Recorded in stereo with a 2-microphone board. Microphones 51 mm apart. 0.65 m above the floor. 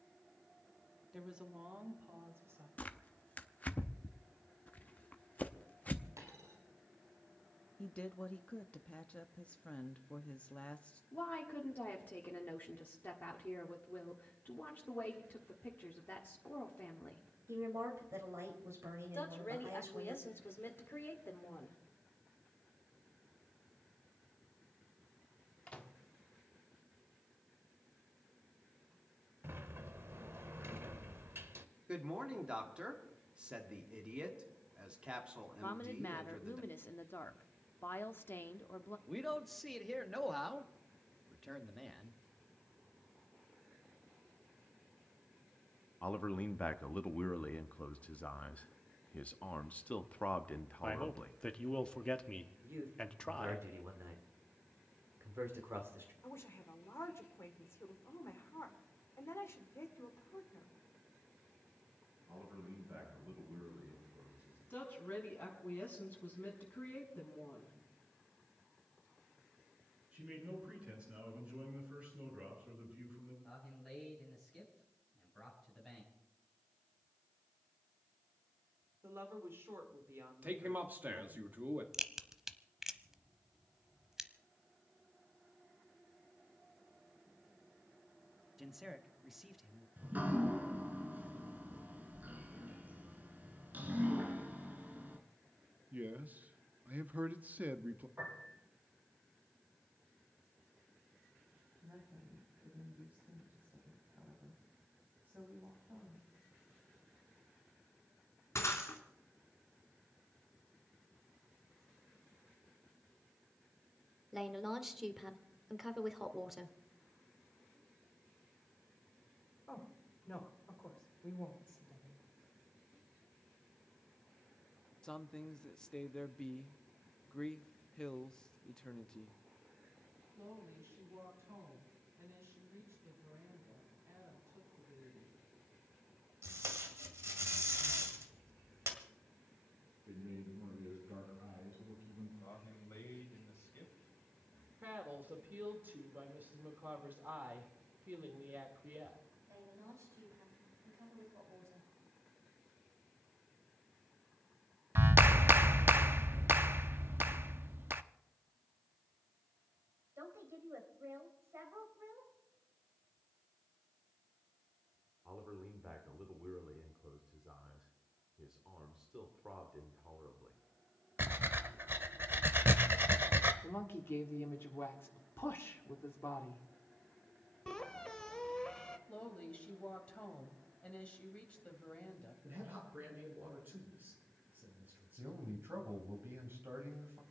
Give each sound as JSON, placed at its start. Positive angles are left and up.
{"t": 1.1, "sound": "a woman speaking", "side_deg": -10, "distance_m": 1.6}
{"t": 2.8, "sound": "tearing paper", "side_deg": 30, "distance_m": 0.7}
{"t": 6.2, "sound": "a dropped coin", "side_deg": -80, "distance_m": 3.0}
{"t": 7.8, "sound": "a woman speaking", "side_deg": 25, "distance_m": 0.6}
{"t": 11.1, "sound": "a woman speaking", "side_deg": 35, "distance_m": 1.4}
{"t": 17.5, "sound": "a woman speaking", "side_deg": -65, "distance_m": 3.5}
{"t": 19.1, "sound": "a woman speaking", "side_deg": 50, "distance_m": 1.8}
{"t": 25.7, "sound": "a microwave", "side_deg": 25, "distance_m": 1.2}
{"t": 29.4, "sound": "a sliding door", "side_deg": -50, "distance_m": 0.7}
{"t": 31.9, "sound": "a man speaking", "side_deg": -25, "distance_m": 1.7}
{"t": 35.6, "sound": "a woman speaking", "side_deg": 45, "distance_m": 0.9}
{"t": 39.1, "sound": "a man speaking", "side_deg": 0, "distance_m": 1.1}
{"t": 46.0, "sound": "a man speaking", "side_deg": 25, "distance_m": 0.7}
{"t": 50.8, "sound": "a man speaking", "side_deg": 20, "distance_m": 0.8}
{"t": 52.6, "sound": "a man speaking", "side_deg": -55, "distance_m": 2.5}
{"t": 56.2, "sound": "a woman speaking", "side_deg": 60, "distance_m": 2.0}
{"t": 62.3, "sound": "a man speaking", "side_deg": -30, "distance_m": 9.5}
{"t": 64.7, "sound": "a woman speaking", "side_deg": 30, "distance_m": 5.0}
{"t": 70.1, "sound": "a man speaking", "side_deg": -25, "distance_m": 10.0}
{"t": 73.4, "sound": "a man speaking", "side_deg": 5, "distance_m": 5.5}
{"t": 79.0, "sound": "a woman speaking", "side_deg": -55, "distance_m": 2.5}
{"t": 80.4, "sound": "a man speaking", "side_deg": -35, "distance_m": 1.3}
{"t": 81.9, "sound": "a crack", "side_deg": -10, "distance_m": 0.8}
{"t": 88.6, "sound": "a man speaking", "side_deg": -5, "distance_m": 1.2}
{"t": 90.0, "sound": "dripping", "side_deg": -35, "distance_m": 2.0}
{"t": 95.9, "sound": "a man speaking", "side_deg": -35, "distance_m": 0.8}
{"t": 98.2, "sound": "a piano", "side_deg": -40, "distance_m": 5.0}
{"t": 101.8, "sound": "a woman speaking", "side_deg": -35, "distance_m": 3.5}
{"t": 108.5, "sound": "breaking glass", "side_deg": 65, "distance_m": 3.0}
{"t": 114.3, "sound": "a woman speaking", "side_deg": -5, "distance_m": 1.6}
{"t": 119.7, "sound": "a woman speaking", "side_deg": 30, "distance_m": 2.5}
{"t": 125.0, "sound": "a man speaking", "side_deg": 15, "distance_m": 0.5}
{"t": 130.3, "sound": "a woman speaking", "side_deg": -55, "distance_m": 6.0}
{"t": 136.4, "sound": "tape being pulled", "side_deg": -65, "distance_m": 2.0}
{"t": 140.1, "sound": "a man speaking", "side_deg": -40, "distance_m": 9.5}
{"t": 142.4, "sound": "a man speaking", "side_deg": 45, "distance_m": 3.0}
{"t": 144.8, "sound": "a woman speaking", "side_deg": -40, "distance_m": 2.5}
{"t": 149.5, "sound": "a woman speaking", "side_deg": -75, "distance_m": 5.0}
{"t": 154.9, "sound": "a clap", "side_deg": -50, "distance_m": 0.5}
{"t": 160.2, "sound": "a woman speaking", "side_deg": -55, "distance_m": 3.0}
{"t": 165.2, "sound": "a man speaking", "side_deg": -10, "distance_m": 1.6}
{"t": 171.2, "sound": "breathing", "side_deg": -50, "distance_m": 0.8}
{"t": 173.6, "sound": "a woman speaking", "side_deg": 50, "distance_m": 1.5}
{"t": 177.7, "sound": "a squeak", "side_deg": 15, "distance_m": 1.1}
{"t": 179.1, "sound": "a woman speaking", "side_deg": 25, "distance_m": 3.0}
{"t": 182.4, "sound": "a man speaking", "side_deg": -40, "distance_m": 7.0}
{"t": 185.2, "sound": "a man speaking", "side_deg": -55, "distance_m": 3.5}